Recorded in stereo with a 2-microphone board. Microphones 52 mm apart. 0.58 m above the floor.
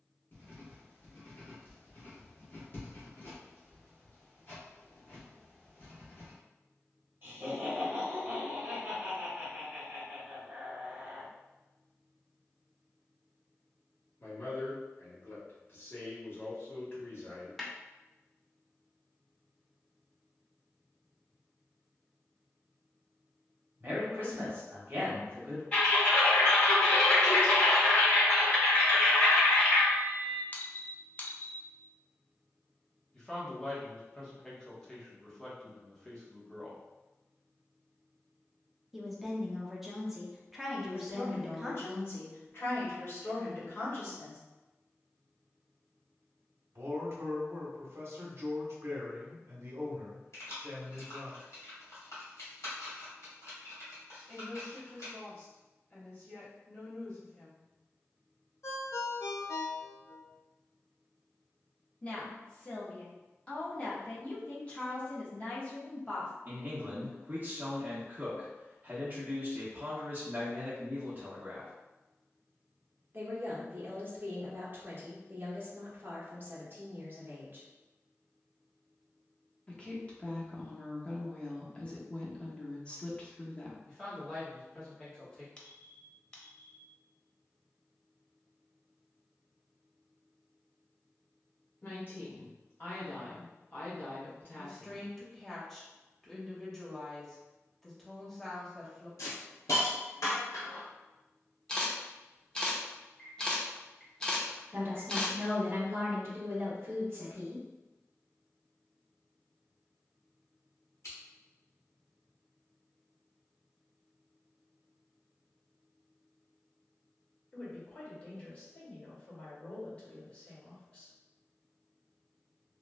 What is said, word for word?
My mother, I neglected to say, was also to reside. Merry Christmas again with a good He found the light in his present exaltation reflected in the face of the girl. He was bending over Jonesy, trying to he was restore him to consciousness. trying to restore him to consciousness. Aboard her were Professor George Baring and the owner, Stanley Brown. English ship is lost, and as yet no news of him. Now, Sylvia, own up that you think Charleston is nicer than Boston. In England, Wheatstone and Cooke had introduced a ponderous magnetic needle telegraph. They were young, the eldest being about twenty, the youngest not far from seventeen years of age. I kicked back on our gunwale as it went under and slipped through that. He found the light in his present exaltation. nineteen. Iodine. Iodide of potassium. Restrained to catch, to individualize the tone sounds that flow. Thou dost not know that I'm larning to do without food, said he. It would be quite a dangerous thing, you know, for my Roland to be in the same office.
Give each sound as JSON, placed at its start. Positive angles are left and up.
{"t": 0.3, "sound": "writing", "side_deg": 40, "distance_m": 1.4}
{"t": 7.2, "sound": "laughter", "side_deg": -40, "distance_m": 1.3}
{"t": 14.2, "sound": "a man speaking", "side_deg": 45, "distance_m": 1.7}
{"t": 17.6, "sound": "a snare drum", "side_deg": 5, "distance_m": 0.6}
{"t": 23.8, "sound": "a man speaking", "side_deg": -45, "distance_m": 1.6}
{"t": 25.7, "sound": "typing on a keyboard", "side_deg": 25, "distance_m": 1.6}
{"t": 30.5, "sound": "a squeak", "side_deg": 35, "distance_m": 0.6}
{"t": 33.1, "sound": "a man speaking", "side_deg": 15, "distance_m": 1.0}
{"t": 38.9, "sound": "a woman speaking", "side_deg": -5, "distance_m": 0.7}
{"t": 40.8, "sound": "a woman speaking", "side_deg": 50, "distance_m": 1.9}
{"t": 46.8, "sound": "a man speaking", "side_deg": -55, "distance_m": 1.2}
{"t": 50.3, "sound": "keys jangling", "side_deg": 65, "distance_m": 1.9}
{"t": 54.3, "sound": "a woman speaking", "side_deg": 40, "distance_m": 1.5}
{"t": 58.6, "sound": "a ringtone", "side_deg": 75, "distance_m": 0.5}
{"t": 62.0, "sound": "a woman speaking", "side_deg": 25, "distance_m": 1.2}
{"t": 66.5, "sound": "a man speaking", "side_deg": -30, "distance_m": 1.0}
{"t": 73.1, "sound": "a woman speaking", "side_deg": -45, "distance_m": 1.1}
{"t": 79.7, "sound": "a woman speaking", "side_deg": 20, "distance_m": 0.8}
{"t": 83.9, "sound": "a man speaking", "side_deg": 10, "distance_m": 1.3}
{"t": 85.6, "sound": "a squeak", "side_deg": 20, "distance_m": 0.6}
{"t": 91.8, "sound": "a woman speaking", "side_deg": 45, "distance_m": 1.4}
{"t": 94.6, "sound": "a woman speaking", "side_deg": 5, "distance_m": 1.0}
{"t": 99.2, "sound": "a hiss", "side_deg": 85, "distance_m": 0.9}
{"t": 101.7, "sound": "a camera shutter", "side_deg": 15, "distance_m": 0.8}
{"t": 104.7, "sound": "a woman speaking", "side_deg": -35, "distance_m": 1.2}
{"t": 111.0, "sound": "scissors", "side_deg": 65, "distance_m": 1.3}
{"t": 117.5, "sound": "a woman speaking", "side_deg": 25, "distance_m": 1.9}